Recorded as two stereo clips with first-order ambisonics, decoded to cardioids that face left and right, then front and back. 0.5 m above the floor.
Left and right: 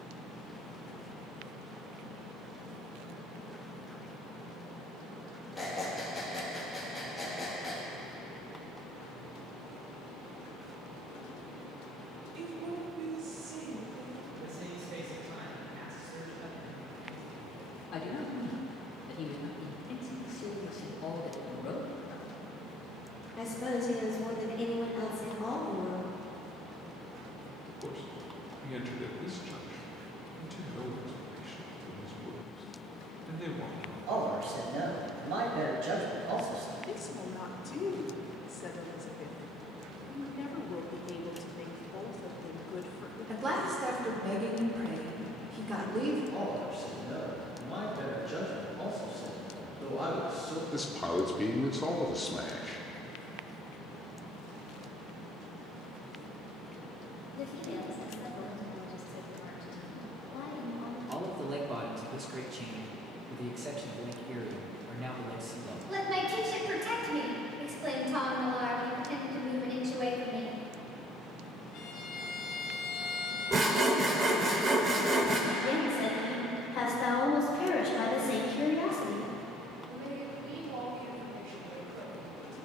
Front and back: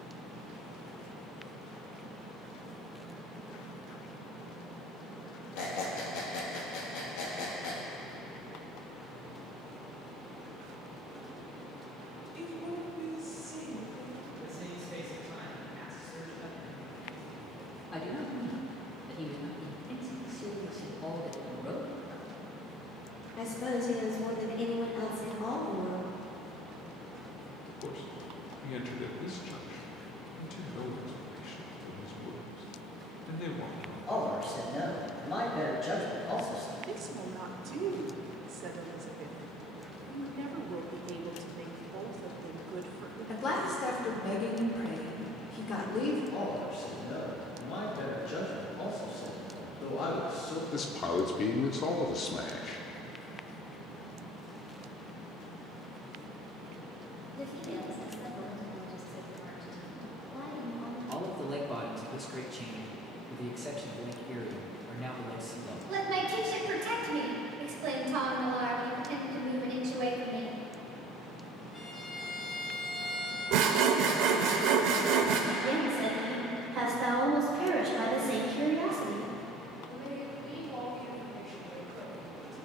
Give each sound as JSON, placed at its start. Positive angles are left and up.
{"t": 5.5, "sound": "a squeak", "azimuth_deg": 5, "distance_m": 2.5}
{"t": 12.3, "sound": "a woman speaking", "azimuth_deg": -75, "distance_m": 2.0}
{"t": 14.3, "sound": "a man speaking", "azimuth_deg": -90, "distance_m": 2.5}
{"t": 17.9, "sound": "a man speaking", "azimuth_deg": 75, "distance_m": 1.6}
{"t": 23.4, "sound": "a woman speaking", "azimuth_deg": 25, "distance_m": 1.4}
{"t": 27.8, "sound": "a man speaking", "azimuth_deg": 5, "distance_m": 1.2}
{"t": 34.1, "sound": "a man speaking", "azimuth_deg": -75, "distance_m": 2.5}
{"t": 36.8, "sound": "a woman speaking", "azimuth_deg": 145, "distance_m": 1.0}
{"t": 43.3, "sound": "a woman speaking", "azimuth_deg": -35, "distance_m": 1.6}
{"t": 46.3, "sound": "a man speaking", "azimuth_deg": -15, "distance_m": 1.7}
{"t": 50.7, "sound": "a man speaking", "azimuth_deg": 10, "distance_m": 0.7}
{"t": 57.4, "sound": "a woman speaking", "azimuth_deg": 75, "distance_m": 2.5}
{"t": 61.1, "sound": "a man speaking", "azimuth_deg": -95, "distance_m": 1.2}
{"t": 65.9, "sound": "a woman speaking", "azimuth_deg": -160, "distance_m": 2.0}
{"t": 71.7, "sound": "a violin", "azimuth_deg": 70, "distance_m": 2.5}
{"t": 73.5, "sound": "sawing", "azimuth_deg": -160, "distance_m": 0.9}
{"t": 75.5, "sound": "a woman speaking", "azimuth_deg": 130, "distance_m": 1.6}
{"t": 79.9, "sound": "a woman speaking", "azimuth_deg": -95, "distance_m": 2.5}